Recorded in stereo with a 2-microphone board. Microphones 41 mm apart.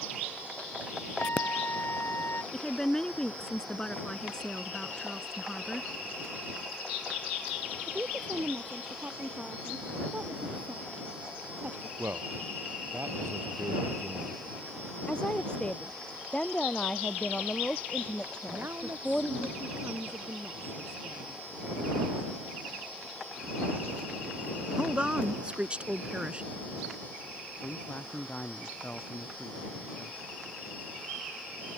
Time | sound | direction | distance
1.2 | a trumpet | 65° left (ahead or behind) | ?
2.5 | a woman speaking | 15° left (ahead or behind) | ?
7.9 | a woman speaking | 40° right (ahead or behind) | ?
12.0 | a man speaking | 65° right (ahead or behind) | ?
15.1 | a woman speaking | 25° left (ahead or behind) | ?
18.5 | a woman speaking | 80° right | ?
24.8 | a woman speaking | 30° right (ahead or behind) | ?
27.6 | a man speaking | 45° left (ahead or behind) | ?